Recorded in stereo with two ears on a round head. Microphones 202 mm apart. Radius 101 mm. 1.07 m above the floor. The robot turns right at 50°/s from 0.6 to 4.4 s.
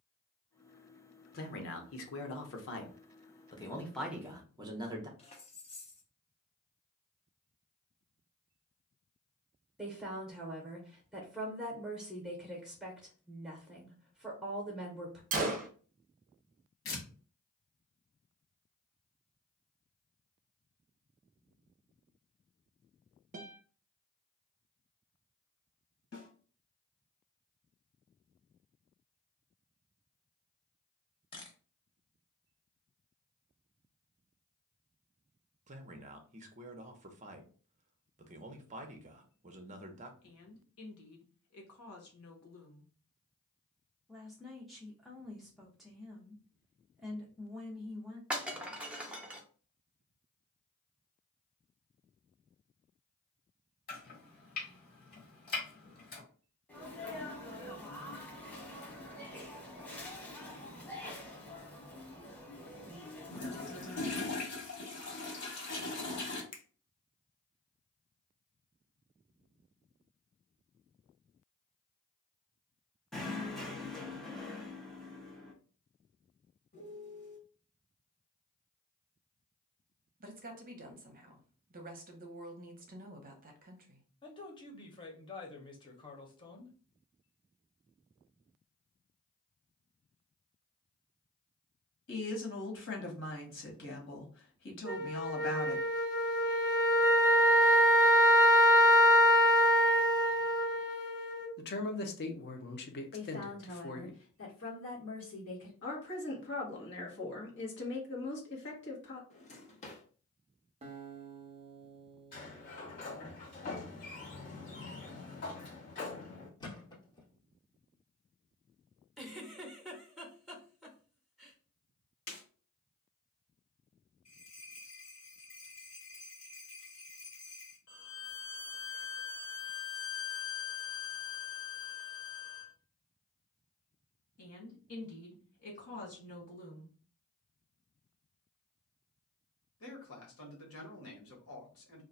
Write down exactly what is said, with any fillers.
Right now, he squared off for fight, but the only fight he got was another di- They found, however, that from that mercy they could expect nothing, for all the men were... Clamoring now, he squared off for fight, but the only fight he got was another duck. And, indeed, it caused no gloom. Last night she only spoke to him, and when he went... But it's got to be done somehow. The rest of the world needs to know about that country. And don't you be frightened either, Mister Cardlestone. He is an old friend of mine, said Gamble. He told me all about it. The term of the state warden should be extended they found, to however, four years. That from that mercy they could... Our present problem, therefore, is to make the most effective po- And, indeed, it caused no gloom. They are classed under the general names of aughts and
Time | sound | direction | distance
1.3 | a man speaking | 50° left | 0.7 m
5.2 | keys jangling | 30° left (ahead or behind) | 0.8 m
9.8 | a woman speaking | centre (ahead or behind) | 0.7 m
15.3 | a gunshot | 35° right (ahead or behind) | 0.6 m
16.9 | tearing paper | 65° left (ahead or behind) | 1.2 m
23.3 | a guitar | 35° right (ahead or behind) | 0.6 m
26.1 | a snare drum | 65° left (ahead or behind) | 1.6 m
31.3 | a camera shutter | 25° left (ahead or behind) | 0.9 m
35.7 | a man speaking | 35° right (ahead or behind) | 0.6 m
40.2 | a woman speaking | 70° left (ahead or behind) | 1.0 m
44.1 | a woman speaking | centre (ahead or behind) | 0.6 m
48.3 | breaking glass | 5° right (ahead or behind) | 0.5 m
53.9 | chopping | 40° left (ahead or behind) | 1.6 m
56.7 | a sneeze | 5° left (ahead or behind) | 1.0 m
63.3 | a toilet flushing | 80° left | 1.4 m
66.5 | a finger snap | 25° left (ahead or behind) | 0.6 m
73.1 | knocking | centre (ahead or behind) | 0.6 m
76.7 | a piano | 35° left (ahead or behind) | 1.2 m
80.2 | a woman speaking | 40° right (ahead or behind) | 0.8 m
84.2 | a man speaking | 20° left (ahead or behind) | 0.8 m
92.1 | a woman speaking | 55° left (ahead or behind) | 1.2 m
94.8 | a flute | 35° left (ahead or behind) | 1.4 m
101.6 | a man speaking | 45° left (ahead or behind) | 0.6 m
103.1 | a woman speaking | 65° left (ahead or behind) | 1.3 m
105.8 | a woman speaking | 55° left (ahead or behind) | 1.0 m
109.3 | a drawer | 30° left (ahead or behind) | 0.7 m
110.8 | a guitar | 25° right (ahead or behind) | 0.7 m
112.3 | a sliding door | 40° left (ahead or behind) | 1.8 m
116.6 | a thud | 20° left (ahead or behind) | 1.3 m
119.2 | a giggle | centre (ahead or behind) | 0.6 m
122.3 | a snare drum | 45° left (ahead or behind) | 1.3 m
124.2 | a bell | 30° left (ahead or behind) | 1.4 m
127.9 | a violin | 75° left (ahead or behind) | 1.3 m
134.4 | a woman speaking | 35° left (ahead or behind) | 1.7 m
139.8 | a man speaking | 70° left (ahead or behind) | 1.3 m